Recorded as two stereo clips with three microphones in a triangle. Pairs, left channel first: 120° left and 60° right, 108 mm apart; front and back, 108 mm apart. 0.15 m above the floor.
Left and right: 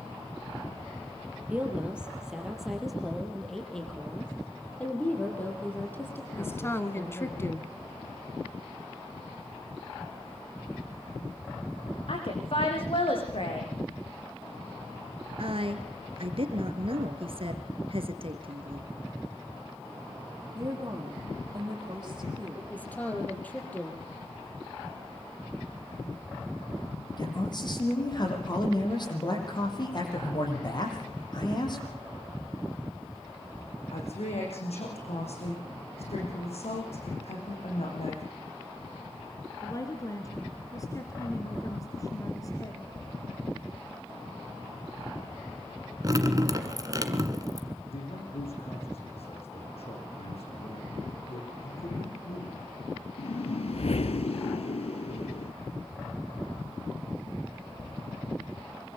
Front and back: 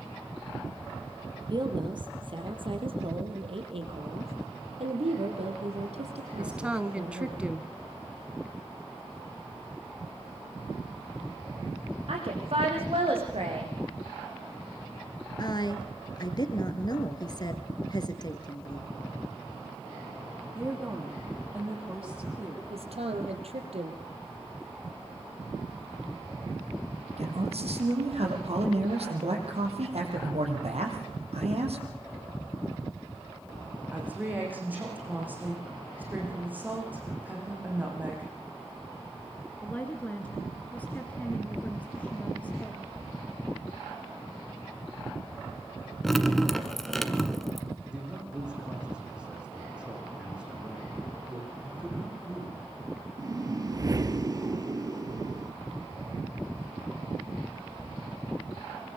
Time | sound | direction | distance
1.5 | a woman speaking | 135° right | 3.5 m
6.4 | a woman speaking | 115° left | 1.2 m
12.1 | a woman speaking | 150° left | 8.5 m
15.4 | a woman speaking | 45° right | 2.5 m
20.6 | a woman speaking | 115° right | 5.5 m
22.7 | a woman speaking | 165° right | 4.5 m
27.2 | a man speaking | 165° left | 7 m
33.9 | a woman speaking | 105° left | 7 m
39.6 | a woman speaking | 70° left | 2.5 m
46.0 | dripping | 85° right | 1.8 m
47.9 | a man speaking | 100° left | 9 m
53.2 | a whoosh | 130° left | 0.6 m